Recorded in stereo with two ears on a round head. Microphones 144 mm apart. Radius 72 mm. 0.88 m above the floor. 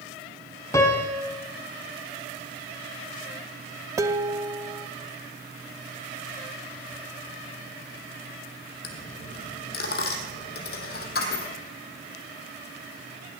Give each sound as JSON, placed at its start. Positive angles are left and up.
{"t": 0.7, "sound": "a piano", "side_deg": 20, "distance_m": 1.8}
{"t": 4.0, "sound": "dishes clattering", "side_deg": -20, "distance_m": 0.7}
{"t": 8.8, "sound": "a dropped coin", "side_deg": 65, "distance_m": 2.5}